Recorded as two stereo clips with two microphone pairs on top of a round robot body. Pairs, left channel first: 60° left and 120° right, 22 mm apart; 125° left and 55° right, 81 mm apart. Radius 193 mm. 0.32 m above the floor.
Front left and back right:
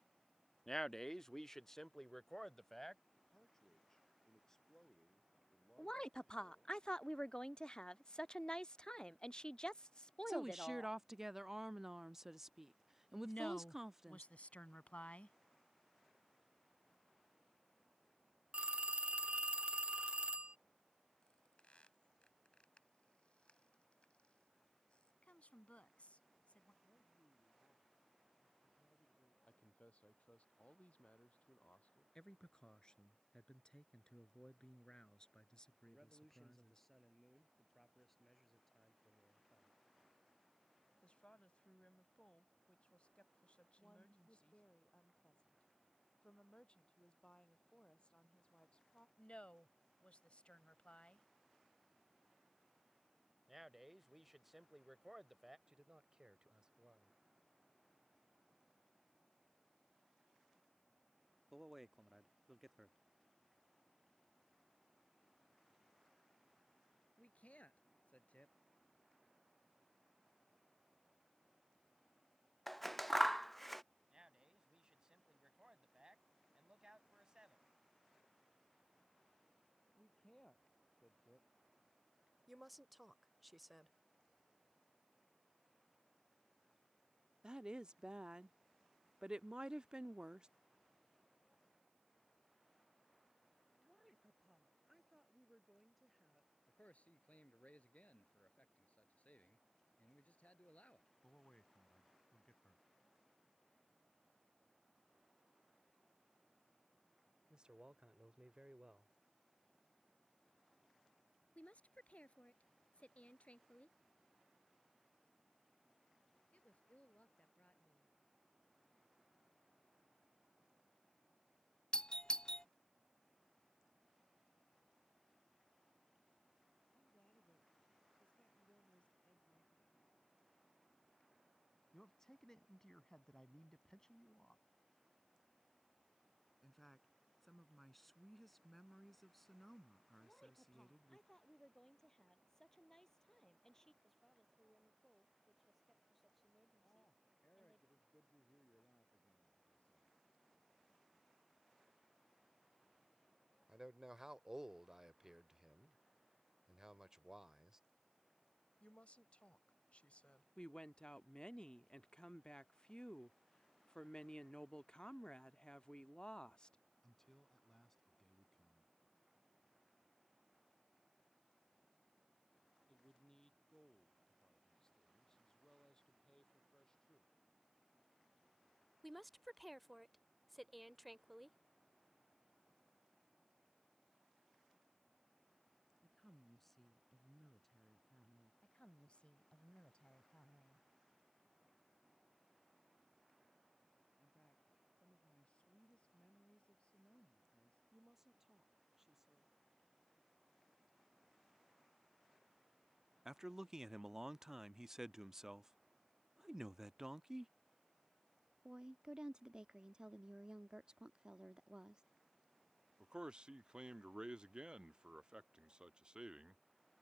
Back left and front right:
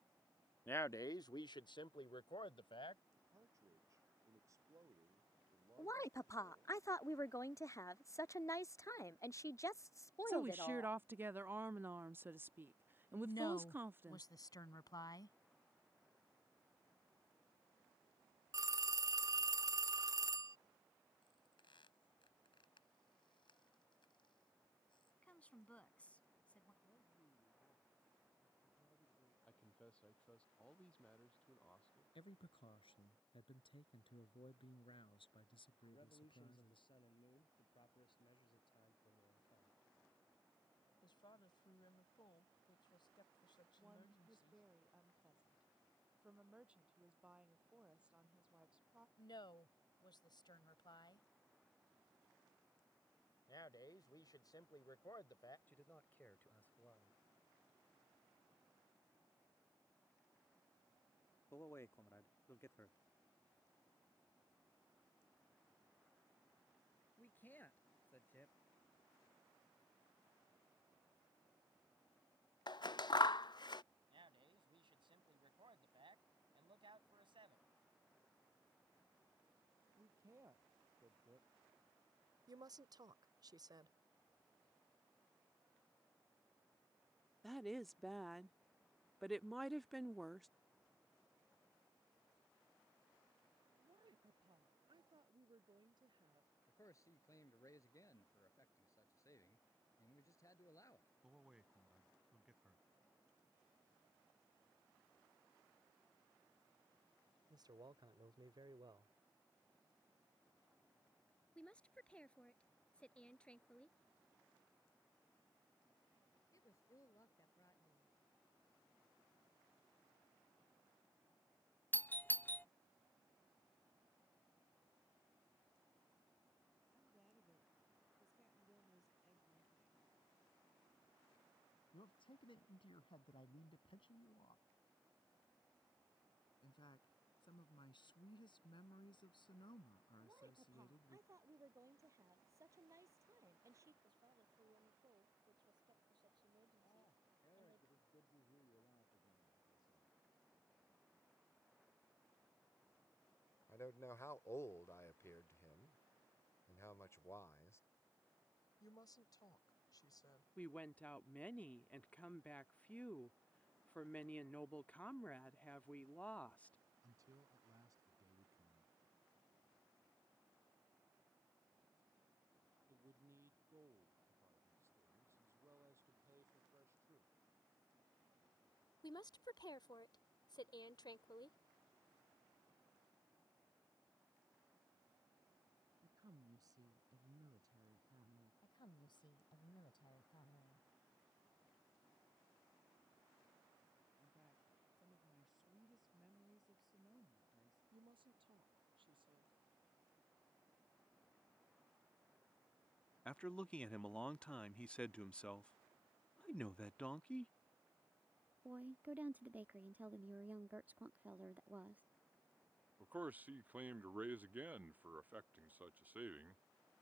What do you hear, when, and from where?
0.7 s a man speaking: 90° left; by 3.0 s 135° left
3.1 s a man speaking: 5° right
5.8 s a woman speaking: 90° left
10.3 s a woman speaking: 60° right
13.2 s a woman speaking: 80° left
18.5 s a phone ringing: 90° right
21.2 s a squeak: 100° left
25.2 s a woman speaking: 50° left
26.8 s a man speaking: 60° left
29.5 s a man speaking: 45° left
32.1 s a man speaking: 120° left
35.9 s a man speaking: 145° left
41.0 s a woman speaking: 95° left
43.8 s a woman speaking: 20° left
49.2 s a woman speaking: 95° left
53.5 s a man speaking: 165° left
55.7 s a man speaking: 170° right
61.5 s a man speaking: 165° left
67.2 s a man speaking: 55° left
72.7 s scissors: 145° left
74.1 s a man speaking: 60° right
80.0 s a man speaking: straight ahead
82.5 s a woman speaking: 25° right
87.4 s a woman speaking: 145° right
93.8 s a woman speaking: 25° right
96.7 s a man speaking: 70° left
101.2 s a man speaking: 25° left
107.5 s a man speaking: 70° right
111.5 s a woman speaking: 45° left
116.5 s a woman speaking: 70° left
121.9 s a doorbell: 65° left
126.9 s a woman speaking: 35° left
131.9 s a man speaking: 130° left
136.6 s a woman speaking: 145° left
140.2 s a woman speaking: 5° right
144.0 s a woman speaking: 25° right
146.8 s a man speaking: 80° left
153.7 s a man speaking: straight behind
158.8 s a woman speaking: 85° left
160.6 s a woman speaking: 55° left
167.0 s a man speaking: 10° right
172.9 s a man speaking: 5° left
179.0 s a woman speaking: 150° left
186.0 s a woman speaking: 15° right
188.6 s a woman speaking: 100° left
194.2 s a woman speaking: 30° left
197.9 s a woman speaking: 45° right
203.2 s a man speaking: 165° right
208.7 s a woman speaking: 105° right
213.0 s a man speaking: 110° right